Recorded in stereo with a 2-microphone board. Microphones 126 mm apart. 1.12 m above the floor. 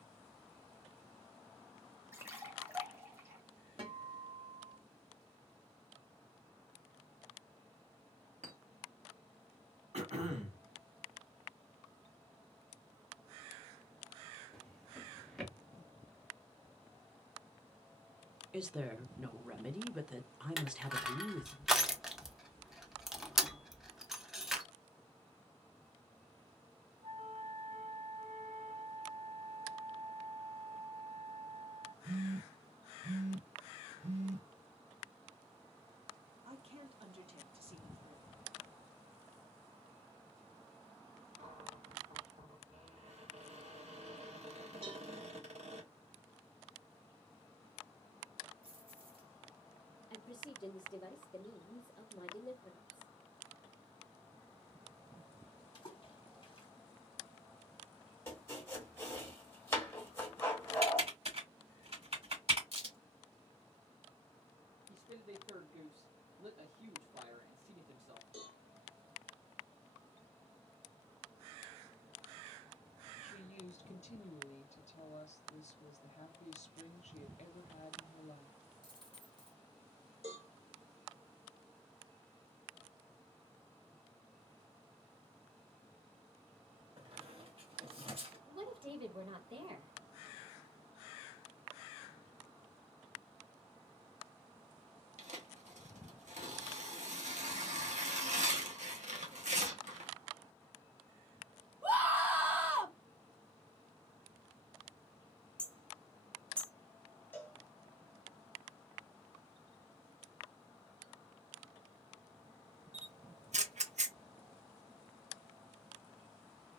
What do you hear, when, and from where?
2.1 s a splash: 20° right (ahead or behind), 1.2 m
3.8 s a guitar: 45° right (ahead or behind), 1.2 m
8.4 s a clink: 80° right, 1.1 m
9.9 s throat clearing: 65° right (ahead or behind), 1.6 m
14.5 s a drawer: centre (ahead or behind), 0.9 m
18.5 s a woman speaking: 5° right (ahead or behind), 0.7 m
20.6 s crushing: 5° right (ahead or behind), 0.6 m
27.0 s a flute: 75° right (ahead or behind), 0.6 m
32.0 s a phone buzzing: 80° right, 1.8 m
36.5 s a woman speaking: 55° right (ahead or behind), 1.0 m
41.4 s a cupboard door: 70° right (ahead or behind), 1.5 m
44.8 s a cowbell: 60° right (ahead or behind), 2 m
48.6 s keys jangling: 50° right (ahead or behind), 1.2 m
50.1 s a woman speaking: 35° left (ahead or behind), 1.0 m
55.8 s a splash: 45° left (ahead or behind), 1.0 m
58.3 s chopping: 20° left (ahead or behind), 1.3 m
60.8 s typing on a keyboard: 65° right (ahead or behind), 2 m
62.7 s a crack: 55° right (ahead or behind), 1.8 m
64.9 s a man speaking: 60° right (ahead or behind), 1.0 m
68.3 s a cowbell: 60° right (ahead or behind), 1.2 m
73.2 s a woman speaking: 70° left (ahead or behind), 0.8 m
78.8 s a dropped coin: 40° right (ahead or behind), 1.6 m
80.2 s a cowbell: 75° right (ahead or behind), 1.7 m
87.0 s a squeak: 50° right (ahead or behind), 1.4 m
88.5 s a woman speaking: 45° right (ahead or behind), 1.0 m
95.2 s tearing paper: 80° right, 1.1 m
101.8 s a scream: 15° right (ahead or behind), 0.9 m
105.6 s hammering: 10° left (ahead or behind), 0.5 m
107.3 s a cowbell: 15° left (ahead or behind), 0.9 m
112.9 s a camera shutter: 75° right (ahead or behind), 0.5 m